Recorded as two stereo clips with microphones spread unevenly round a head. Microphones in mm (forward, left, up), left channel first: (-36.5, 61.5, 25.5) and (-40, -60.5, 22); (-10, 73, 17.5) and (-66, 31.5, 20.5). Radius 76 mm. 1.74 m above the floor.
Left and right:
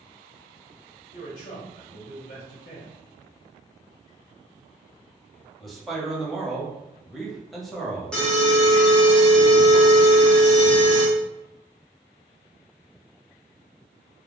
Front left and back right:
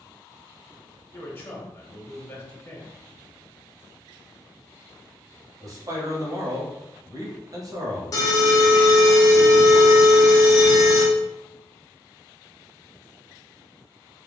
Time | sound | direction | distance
1.1 | a man speaking | 95° left | 1.1 m
5.6 | a man speaking | straight behind | 1.0 m
8.1 | an alarm | 5° left | 0.5 m